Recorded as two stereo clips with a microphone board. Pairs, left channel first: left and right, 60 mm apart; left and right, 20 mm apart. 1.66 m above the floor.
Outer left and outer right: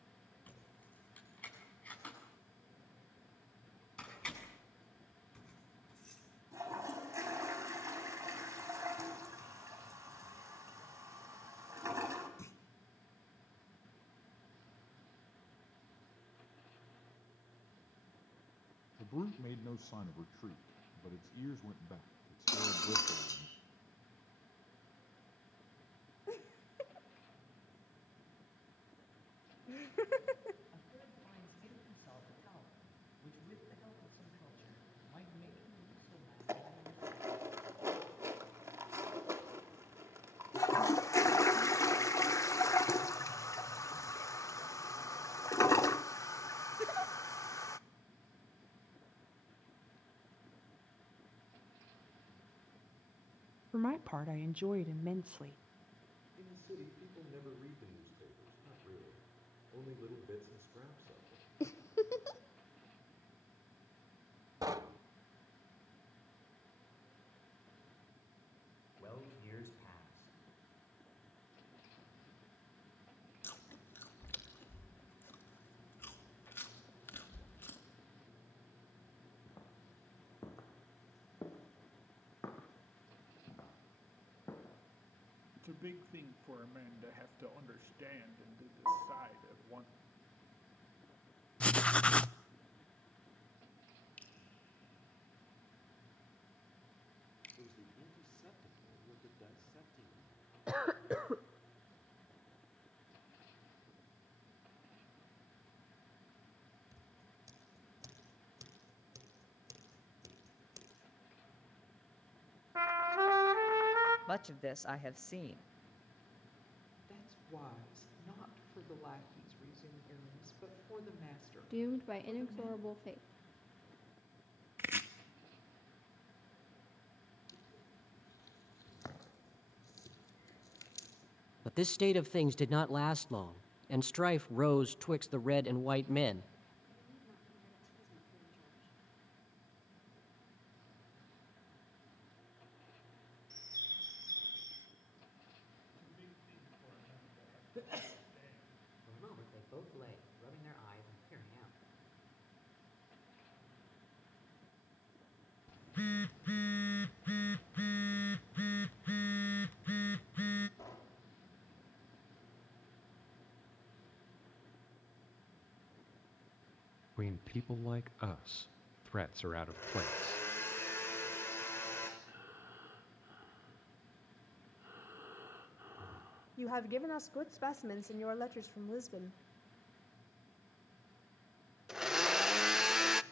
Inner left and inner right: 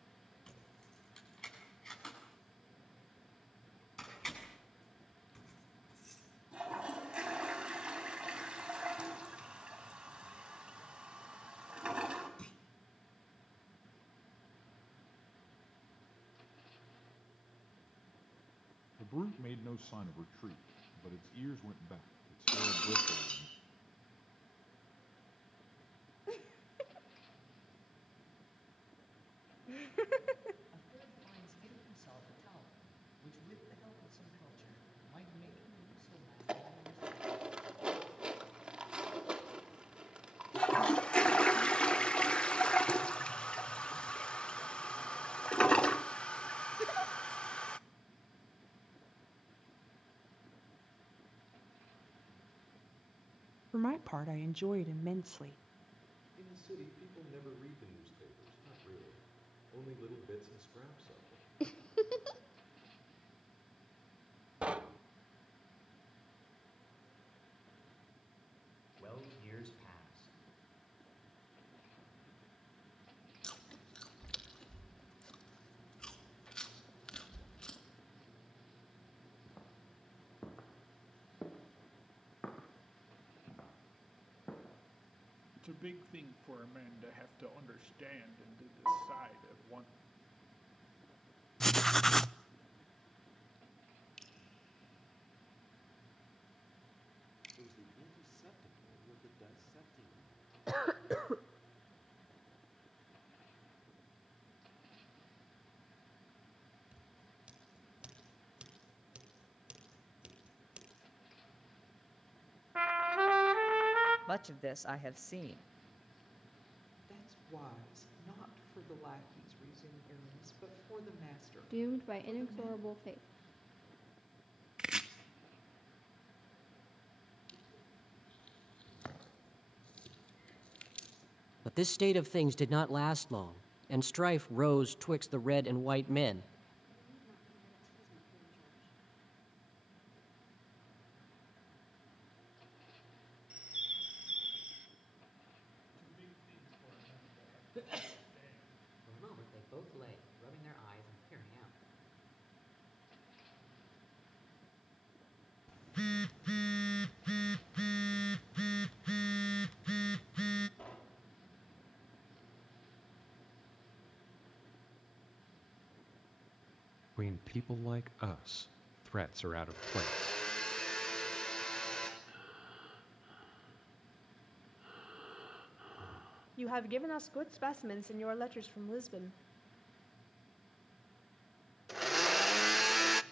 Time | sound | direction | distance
0.5 | keys jangling | 30° left (ahead or behind) | 8 m
6.5 | a toilet flushing | 60° right (ahead or behind) | 6 m
12.4 | a clunk | 50° left (ahead or behind) | 2.5 m
19.0 | a man speaking | 75° left (ahead or behind) | 1.1 m
22.5 | breaking glass | 75° left (ahead or behind) | 4.5 m
26.3 | laughter | 45° left (ahead or behind) | 1.1 m
30.7 | a man speaking | 30° left (ahead or behind) | 9.5 m
36.4 | dishes clattering | 50° right (ahead or behind) | 3 m
40.5 | a toilet flushing | 60° left (ahead or behind) | 0.8 m
46.8 | a giggle | 25° right (ahead or behind) | 1.2 m
53.7 | a woman speaking | 20° right (ahead or behind) | 0.8 m
56.4 | a man speaking | 45° right (ahead or behind) | 5 m
61.6 | a giggle | 55° left (ahead or behind) | 1.0 m
64.6 | knocking | 75° right (ahead or behind) | 1.0 m
69.0 | a man speaking | 45° left (ahead or behind) | 7.5 m
73.4 | chewing | 40° left (ahead or behind) | 3 m
79.5 | footsteps | 70° left (ahead or behind) | 5.5 m
85.6 | a man speaking | 45° right (ahead or behind) | 2.5 m
88.8 | a piano | 70° right (ahead or behind) | 5.5 m
91.6 | writing | 20° left (ahead or behind) | 0.5 m
94.2 | dripping | 25° left (ahead or behind) | 4.5 m
97.6 | a man speaking | 15° left (ahead or behind) | 4.5 m
100.7 | a cough | 20° right (ahead or behind) | 0.8 m
106.9 | scissors | 70° right (ahead or behind) | 8 m
112.8 | a trumpet | 60° right (ahead or behind) | 1.6 m
114.3 | a woman speaking | 10° left (ahead or behind) | 0.7 m
117.1 | a woman speaking | 20° left (ahead or behind) | 5.5 m
121.7 | a woman speaking | centre (ahead or behind) | 0.9 m
124.8 | chopping | 40° right (ahead or behind) | 1.9 m
127.5 | crushing | 75° left (ahead or behind) | 4 m
131.7 | a man speaking | 15° left (ahead or behind) | 0.6 m
136.9 | a woman speaking | centre (ahead or behind) | 6.5 m
143.5 | a bird | 65° right (ahead or behind) | 3 m
145.9 | a man speaking | 25° left (ahead or behind) | 9 m
147.8 | a sneeze | 50° right (ahead or behind) | 3 m
149.1 | a man speaking | 35° left (ahead or behind) | 5.5 m
155.7 | a phone buzzing | 35° left (ahead or behind) | 0.6 m
160.8 | knocking | 60° left (ahead or behind) | 4 m
167.2 | a man speaking | 20° left (ahead or behind) | 0.8 m
169.7 | a blender | 40° left (ahead or behind) | 6.5 m
172.2 | breathing | 40° right (ahead or behind) | 3.5 m
176.6 | a woman speaking | 55° left (ahead or behind) | 1.0 m
181.9 | a blender | 10° right (ahead or behind) | 1.1 m